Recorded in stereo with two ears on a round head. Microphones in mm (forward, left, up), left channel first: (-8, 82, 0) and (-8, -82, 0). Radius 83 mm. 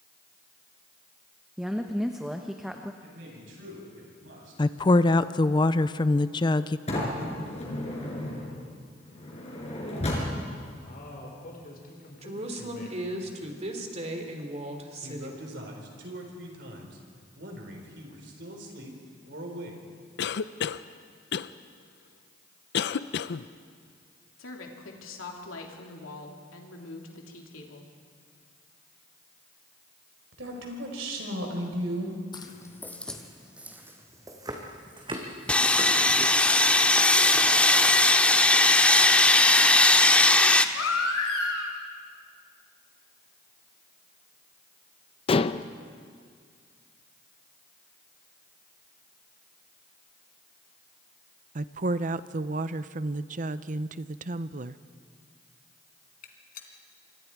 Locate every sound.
1.6 s a woman speaking: 5° right (ahead or behind), 0.9 m
3.0 s a man speaking: 80° right, 9 m
4.6 s a woman speaking: 25° left (ahead or behind), 0.6 m
6.9 s a sliding door: 35° left (ahead or behind), 5.5 m
10.8 s a man speaking: 50° left (ahead or behind), 4.5 m
12.2 s a woman speaking: 40° right (ahead or behind), 3 m
15.0 s a man speaking: 60° right (ahead or behind), 4.5 m
20.2 s a cough: 65° left (ahead or behind), 0.6 m
24.4 s a woman speaking: 85° left, 3 m
30.3 s a woman speaking: 70° right (ahead or behind), 4.5 m
32.3 s footsteps: 25° left (ahead or behind), 2 m; by 36.5 s 40° right (ahead or behind), 4.5 m
35.5 s sawing: 5° left (ahead or behind), 0.9 m
40.8 s a baby crying: 85° left, 3.5 m
45.3 s dishes clattering: 30° left (ahead or behind), 0.6 m
51.5 s a woman speaking: 40° right (ahead or behind), 0.6 m
56.2 s a gunshot: 50° left (ahead or behind), 2.5 m